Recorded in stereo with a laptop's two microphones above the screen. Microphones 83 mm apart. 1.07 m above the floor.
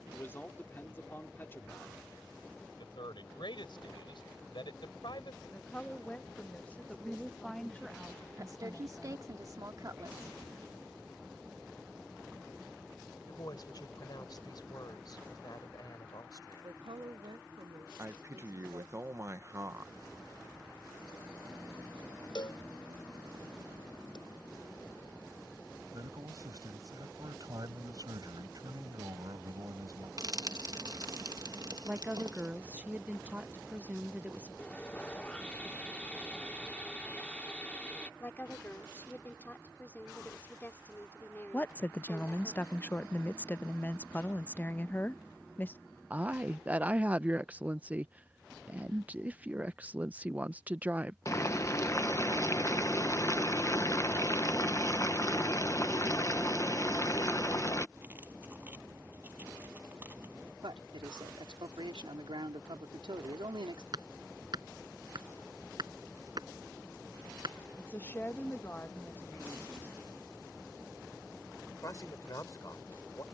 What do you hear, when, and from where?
0.1 s a man speaking: 25° left (ahead or behind)
2.8 s a man speaking: 70° left (ahead or behind)
5.5 s a woman speaking: 20° left (ahead or behind)
6.9 s a woman speaking: centre (ahead or behind)
8.4 s a woman speaking: 45° right (ahead or behind)
13.3 s a woman speaking: 55° left (ahead or behind)
16.6 s a woman speaking: 65° right (ahead or behind)
18.0 s a man speaking: 35° right (ahead or behind)
22.4 s a cowbell: 75° left (ahead or behind)
25.9 s a man speaking: 50° right (ahead or behind)
30.2 s frying: 55° right (ahead or behind)
31.9 s a woman speaking: 20° right (ahead or behind)
34.6 s sawing: 20° left (ahead or behind)
38.2 s a woman speaking: 25° left (ahead or behind)
41.5 s a woman speaking: 25° left (ahead or behind)
46.1 s a woman speaking: 20° right (ahead or behind)
51.2 s boiling: 35° left (ahead or behind)
58.0 s cutlery clinking: 25° right (ahead or behind)
60.6 s a man speaking: 75° right (ahead or behind)
63.9 s hammering: 65° right (ahead or behind)
67.8 s a woman speaking: 25° left (ahead or behind)
71.8 s a man speaking: 50° left (ahead or behind)